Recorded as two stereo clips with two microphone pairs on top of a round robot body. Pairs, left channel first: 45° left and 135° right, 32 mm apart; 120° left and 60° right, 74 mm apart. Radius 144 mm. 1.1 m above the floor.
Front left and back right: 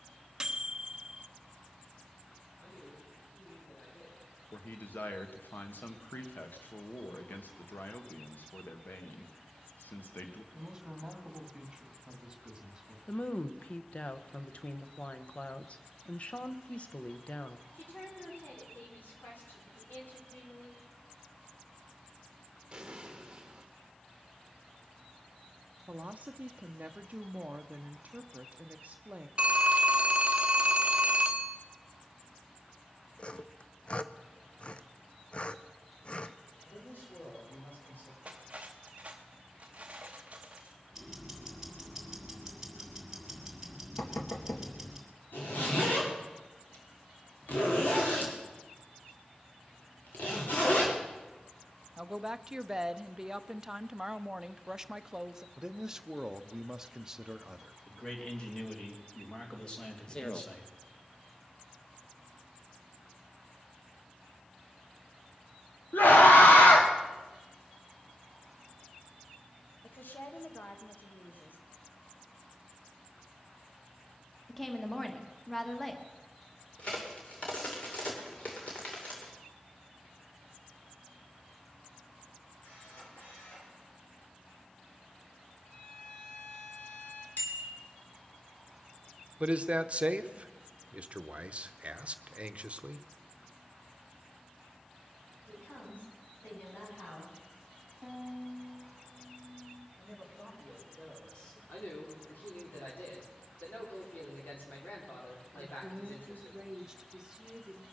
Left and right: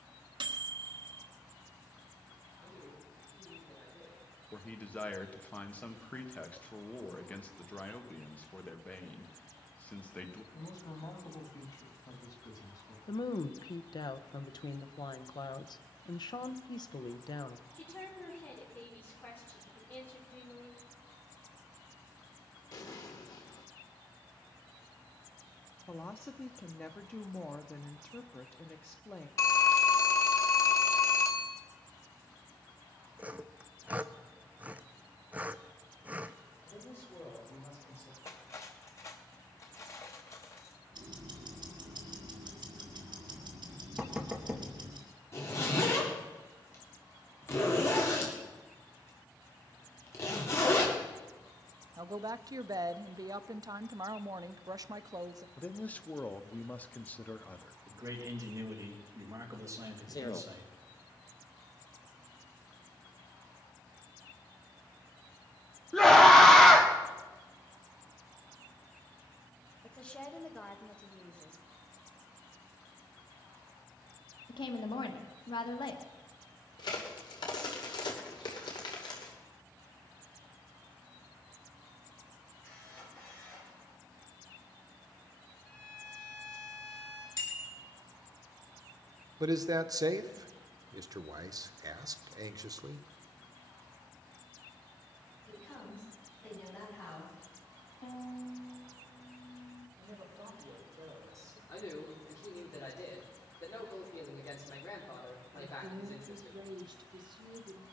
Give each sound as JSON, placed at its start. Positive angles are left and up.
{"t": 0.4, "sound": "a microwave", "azimuth_deg": -65, "distance_m": 0.9}
{"t": 2.6, "sound": "a man speaking", "azimuth_deg": 60, "distance_m": 7.0}
{"t": 4.5, "sound": "a man speaking", "azimuth_deg": 50, "distance_m": 1.5}
{"t": 10.5, "sound": "a man speaking", "azimuth_deg": 150, "distance_m": 2.0}
{"t": 13.1, "sound": "a woman speaking", "azimuth_deg": 95, "distance_m": 0.8}
{"t": 17.7, "sound": "a woman speaking", "azimuth_deg": 55, "distance_m": 4.5}
{"t": 22.7, "sound": "an explosion", "azimuth_deg": 160, "distance_m": 1.1}
{"t": 25.9, "sound": "a woman speaking", "azimuth_deg": -175, "distance_m": 0.6}
{"t": 29.4, "sound": "a phone ringing", "azimuth_deg": 170, "distance_m": 0.6}
{"t": 33.2, "sound": "sawing", "azimuth_deg": 5, "distance_m": 0.8}
{"t": 36.7, "sound": "a man speaking", "azimuth_deg": 60, "distance_m": 4.5}
{"t": 38.2, "sound": "cutlery clinking", "azimuth_deg": 170, "distance_m": 0.6}
{"t": 40.9, "sound": "ticking", "azimuth_deg": -50, "distance_m": 1.8}
{"t": 44.0, "sound": "knocking", "azimuth_deg": 20, "distance_m": 1.6}
{"t": 45.3, "sound": "a zipper", "azimuth_deg": 65, "distance_m": 3.0}
{"t": 52.0, "sound": "a woman speaking", "azimuth_deg": -70, "distance_m": 0.7}
{"t": 55.6, "sound": "a man speaking", "azimuth_deg": 180, "distance_m": 0.8}
{"t": 57.9, "sound": "a man speaking", "azimuth_deg": -15, "distance_m": 2.5}
{"t": 60.1, "sound": "a man speaking", "azimuth_deg": 105, "distance_m": 1.1}
{"t": 65.9, "sound": "a scream", "azimuth_deg": 35, "distance_m": 2.5}
{"t": 69.8, "sound": "a woman speaking", "azimuth_deg": 40, "distance_m": 1.3}
{"t": 74.5, "sound": "a woman speaking", "azimuth_deg": 130, "distance_m": 1.5}
{"t": 76.8, "sound": "a crack", "azimuth_deg": 90, "distance_m": 2.0}
{"t": 82.6, "sound": "a camera shutter", "azimuth_deg": 50, "distance_m": 7.5}
{"t": 85.7, "sound": "a violin", "azimuth_deg": 45, "distance_m": 2.5}
{"t": 87.4, "sound": "a bicycle bell", "azimuth_deg": 80, "distance_m": 3.0}
{"t": 89.4, "sound": "a man speaking", "azimuth_deg": -90, "distance_m": 0.9}
{"t": 95.5, "sound": "a woman speaking", "azimuth_deg": 50, "distance_m": 8.0}
{"t": 98.0, "sound": "a violin", "azimuth_deg": 145, "distance_m": 1.3}
{"t": 100.0, "sound": "a man speaking", "azimuth_deg": -15, "distance_m": 4.5}
{"t": 101.7, "sound": "a man speaking", "azimuth_deg": 70, "distance_m": 4.0}
{"t": 105.5, "sound": "a woman speaking", "azimuth_deg": -60, "distance_m": 1.4}